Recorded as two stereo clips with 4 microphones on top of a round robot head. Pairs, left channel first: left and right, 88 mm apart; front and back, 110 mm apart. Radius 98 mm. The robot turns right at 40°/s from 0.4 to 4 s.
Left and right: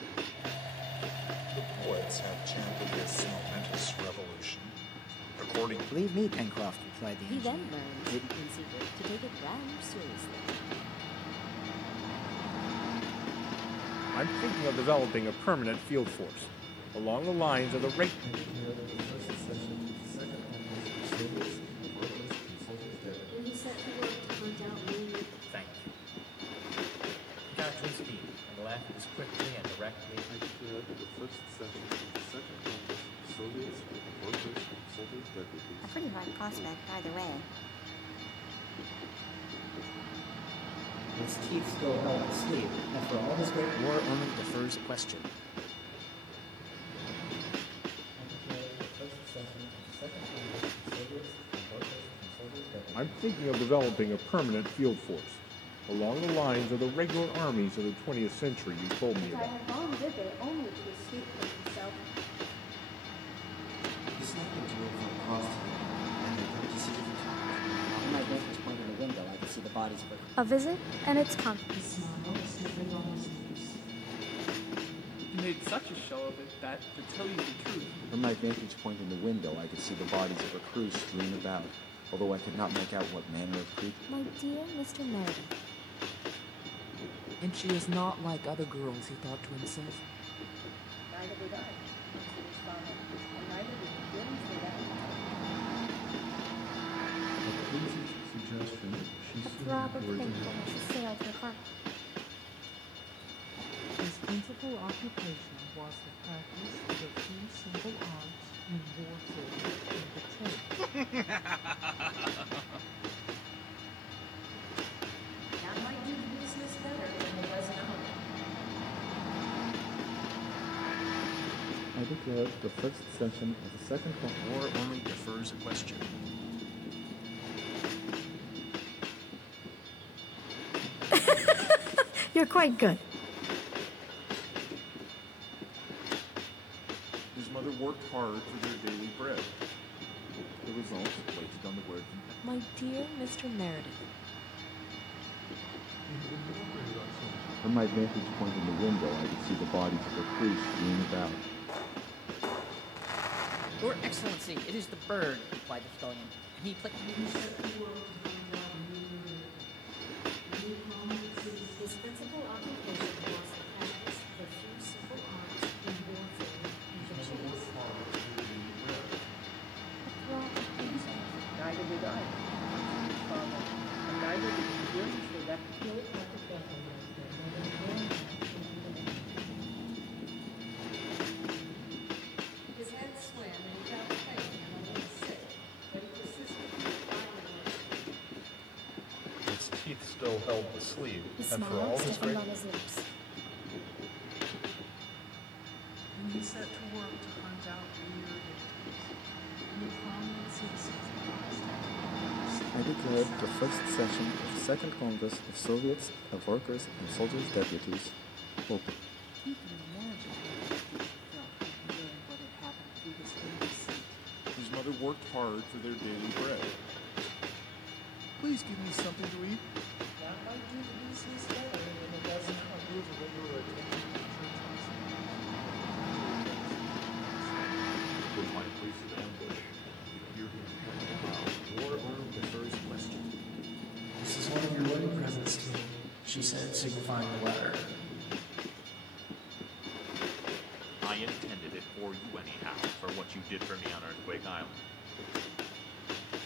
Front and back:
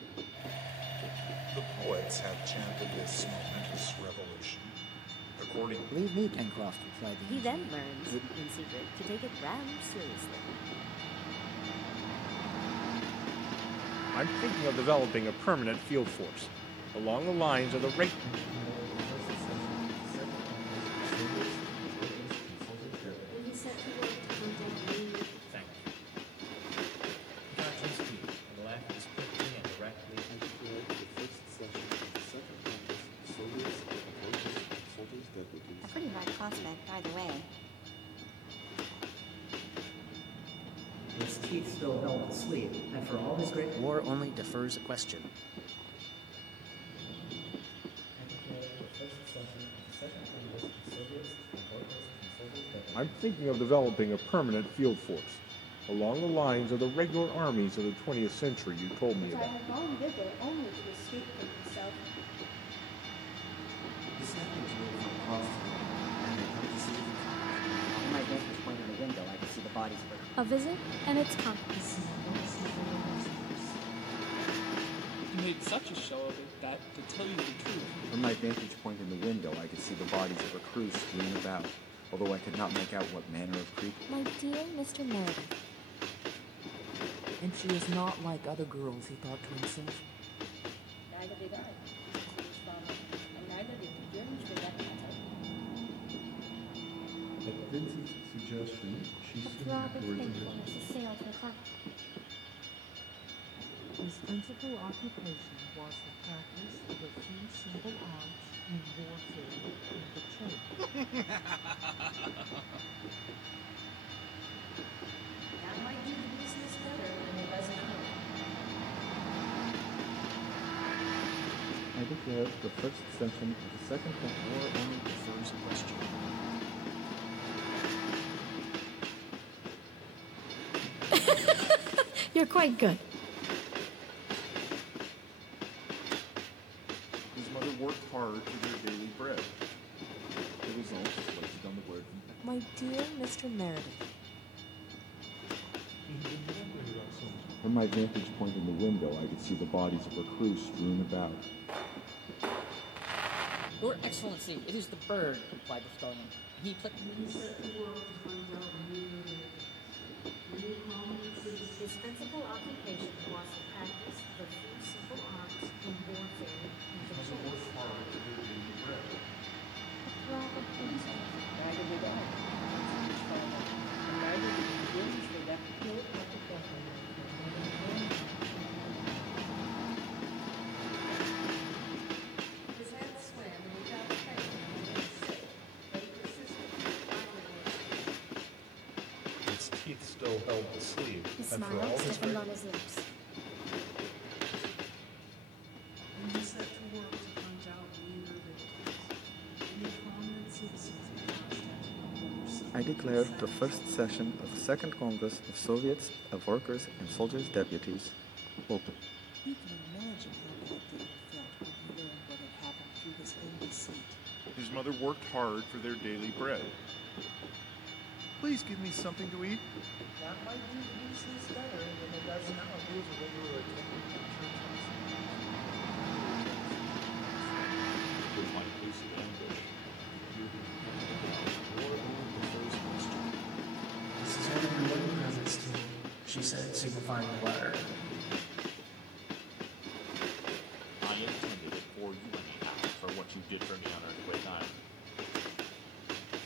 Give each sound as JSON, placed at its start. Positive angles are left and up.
{"t": 1.5, "sound": "a man speaking", "azimuth_deg": 85, "distance_m": 3.5}
{"t": 5.9, "sound": "a man speaking", "azimuth_deg": 170, "distance_m": 1.1}
{"t": 7.3, "sound": "a woman speaking", "azimuth_deg": 70, "distance_m": 0.9}
{"t": 14.2, "sound": "a man speaking", "azimuth_deg": 75, "distance_m": 0.6}
{"t": 18.2, "sound": "a man speaking", "azimuth_deg": -90, "distance_m": 7.5}
{"t": 23.3, "sound": "a woman speaking", "azimuth_deg": -40, "distance_m": 2.0}
{"t": 25.3, "sound": "a man speaking", "azimuth_deg": -155, "distance_m": 4.0}
{"t": 30.3, "sound": "a man speaking", "azimuth_deg": 5, "distance_m": 1.8}
{"t": 35.8, "sound": "a woman speaking", "azimuth_deg": 135, "distance_m": 1.6}
{"t": 41.2, "sound": "a man speaking", "azimuth_deg": -105, "distance_m": 8.0}
{"t": 43.8, "sound": "a man speaking", "azimuth_deg": 130, "distance_m": 0.6}
{"t": 48.2, "sound": "a man speaking", "azimuth_deg": -30, "distance_m": 4.0}
{"t": 53.0, "sound": "a man speaking", "azimuth_deg": 45, "distance_m": 0.7}
{"t": 59.2, "sound": "a woman speaking", "azimuth_deg": 10, "distance_m": 1.9}
{"t": 64.2, "sound": "a man speaking", "azimuth_deg": -105, "distance_m": 6.5}
{"t": 68.0, "sound": "a man speaking", "azimuth_deg": -80, "distance_m": 1.5}
{"t": 70.4, "sound": "a woman speaking", "azimuth_deg": -145, "distance_m": 0.6}
{"t": 71.7, "sound": "a woman speaking", "azimuth_deg": -45, "distance_m": 8.0}
{"t": 75.3, "sound": "a woman speaking", "azimuth_deg": 20, "distance_m": 1.4}
{"t": 78.1, "sound": "a man speaking", "azimuth_deg": -65, "distance_m": 1.0}
{"t": 84.1, "sound": "a woman speaking", "azimuth_deg": 45, "distance_m": 0.6}
{"t": 87.4, "sound": "a woman speaking", "azimuth_deg": -175, "distance_m": 1.0}
{"t": 91.1, "sound": "a woman speaking", "azimuth_deg": -25, "distance_m": 2.0}
{"t": 97.4, "sound": "a man speaking", "azimuth_deg": -125, "distance_m": 10.0}
{"t": 99.5, "sound": "a woman speaking", "azimuth_deg": -155, "distance_m": 1.1}
{"t": 104.0, "sound": "a woman speaking", "azimuth_deg": -125, "distance_m": 1.2}
{"t": 110.8, "sound": "laughter", "azimuth_deg": -165, "distance_m": 0.7}
{"t": 115.6, "sound": "a woman speaking", "azimuth_deg": -125, "distance_m": 6.5}
{"t": 122.0, "sound": "a man speaking", "azimuth_deg": -100, "distance_m": 1.0}
{"t": 124.4, "sound": "a man speaking", "azimuth_deg": -175, "distance_m": 1.5}
{"t": 130.8, "sound": "a giggle", "azimuth_deg": 155, "distance_m": 0.6}
{"t": 137.3, "sound": "a man speaking", "azimuth_deg": -50, "distance_m": 1.3}
{"t": 140.7, "sound": "a man speaking", "azimuth_deg": 155, "distance_m": 1.5}
{"t": 142.4, "sound": "a woman speaking", "azimuth_deg": 25, "distance_m": 0.7}
{"t": 146.1, "sound": "a man speaking", "azimuth_deg": 5, "distance_m": 3.0}
{"t": 147.6, "sound": "a man speaking", "azimuth_deg": -15, "distance_m": 0.8}
{"t": 151.7, "sound": "a pop", "azimuth_deg": 110, "distance_m": 1.1}
{"t": 153.8, "sound": "a man speaking", "azimuth_deg": -5, "distance_m": 0.9}
{"t": 157.0, "sound": "a woman speaking", "azimuth_deg": -100, "distance_m": 9.0}
{"t": 161.8, "sound": "a woman speaking", "azimuth_deg": -80, "distance_m": 4.0}
{"t": 167.0, "sound": "a man speaking", "azimuth_deg": -60, "distance_m": 5.0}
{"t": 170.1, "sound": "a woman speaking", "azimuth_deg": -65, "distance_m": 1.3}
{"t": 171.5, "sound": "a woman speaking", "azimuth_deg": -10, "distance_m": 1.4}
{"t": 175.8, "sound": "a woman speaking", "azimuth_deg": -50, "distance_m": 3.0}
{"t": 182.8, "sound": "a woman speaking", "azimuth_deg": -95, "distance_m": 7.0}
{"t": 189.5, "sound": "a man speaking", "azimuth_deg": 165, "distance_m": 3.5}
{"t": 191.4, "sound": "a woman speaking", "azimuth_deg": -90, "distance_m": 1.3}
{"t": 196.2, "sound": "a woman speaking", "azimuth_deg": -170, "distance_m": 4.5}
{"t": 202.7, "sound": "a man speaking", "azimuth_deg": 100, "distance_m": 0.9}
{"t": 209.4, "sound": "a woman speaking", "azimuth_deg": 15, "distance_m": 1.7}
{"t": 214.6, "sound": "a man speaking", "azimuth_deg": 80, "distance_m": 0.9}
{"t": 220.2, "sound": "a woman speaking", "azimuth_deg": -80, "distance_m": 4.0}
{"t": 222.9, "sound": "a man speaking", "azimuth_deg": 135, "distance_m": 4.0}
{"t": 228.4, "sound": "a man speaking", "azimuth_deg": 15, "distance_m": 2.0}
{"t": 231.7, "sound": "a man speaking", "azimuth_deg": -25, "distance_m": 2.5}
{"t": 234.2, "sound": "a man speaking", "azimuth_deg": -95, "distance_m": 7.0}
{"t": 241.0, "sound": "a man speaking", "azimuth_deg": -10, "distance_m": 1.4}